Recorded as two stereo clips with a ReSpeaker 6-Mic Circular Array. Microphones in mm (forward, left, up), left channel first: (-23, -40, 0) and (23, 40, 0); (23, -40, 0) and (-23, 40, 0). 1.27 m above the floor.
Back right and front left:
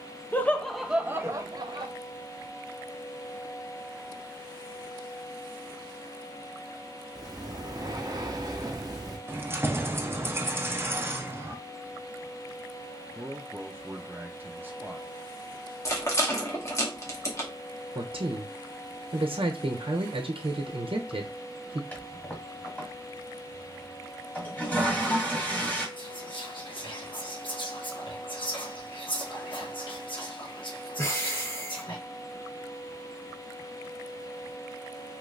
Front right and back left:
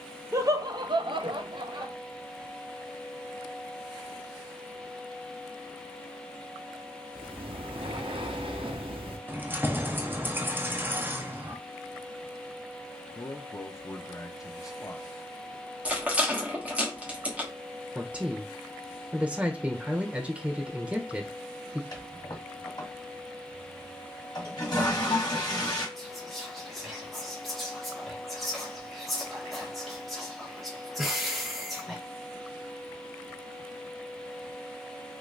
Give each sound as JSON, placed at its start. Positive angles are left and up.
{"t": 0.3, "sound": "laughter", "azimuth_deg": 170, "distance_m": 0.6}
{"t": 7.2, "sound": "breathing", "azimuth_deg": 105, "distance_m": 0.6}
{"t": 9.3, "sound": "keys jangling", "azimuth_deg": 85, "distance_m": 0.5}
{"t": 13.2, "sound": "a man speaking", "azimuth_deg": -10, "distance_m": 0.5}
{"t": 15.8, "sound": "a rattle", "azimuth_deg": -170, "distance_m": 1.0}
{"t": 17.9, "sound": "a man speaking", "azimuth_deg": 45, "distance_m": 0.6}
{"t": 21.9, "sound": "a toilet flushing", "azimuth_deg": -55, "distance_m": 1.4}
{"t": 26.0, "sound": "whispering", "azimuth_deg": -150, "distance_m": 1.2}
{"t": 31.0, "sound": "breathing", "azimuth_deg": -155, "distance_m": 0.7}